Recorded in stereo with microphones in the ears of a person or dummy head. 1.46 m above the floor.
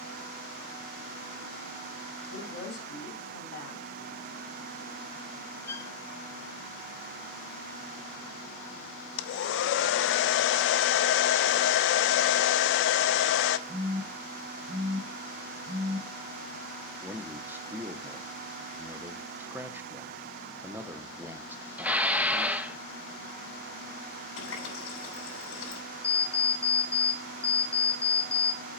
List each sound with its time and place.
2.3 s a woman speaking: 60° left (ahead or behind), 4.5 m
5.7 s a violin: 15° left (ahead or behind), 1.2 m
9.2 s a hair dryer: 70° left (ahead or behind), 0.8 m
13.7 s a phone buzzing: 35° right (ahead or behind), 1.9 m
17.0 s a man speaking: 15° right (ahead or behind), 1.2 m
21.8 s dishes clattering: 5° right (ahead or behind), 1.1 m
24.4 s a running tap: 85° left, 6 m
26.0 s an alarm clock: 15° left (ahead or behind), 2.5 m